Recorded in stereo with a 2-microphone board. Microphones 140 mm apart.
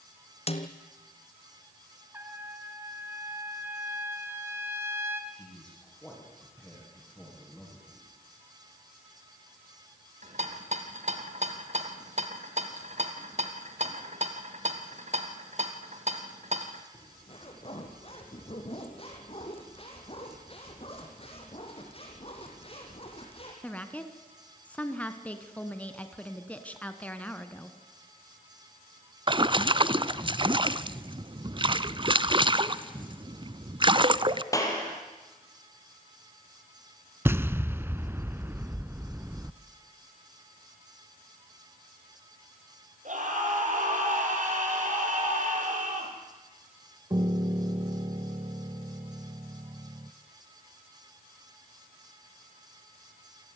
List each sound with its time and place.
0.5 s a snare drum: 45° left (ahead or behind), 1.5 m
2.1 s a trumpet: 15° right (ahead or behind), 2 m
5.3 s a man speaking: 5° left (ahead or behind), 7.5 m
10.2 s a rattle: 50° right (ahead or behind), 1.6 m
16.9 s a zipper: 40° left (ahead or behind), 3.5 m
23.6 s a woman speaking: 10° left (ahead or behind), 1.8 m
29.3 s a splash: 35° right (ahead or behind), 0.6 m
34.5 s a clap: 25° left (ahead or behind), 4 m
37.2 s an explosion: 15° right (ahead or behind), 0.7 m
43.0 s a scream: 60° right (ahead or behind), 6 m
47.1 s a piano: 30° right (ahead or behind), 0.8 m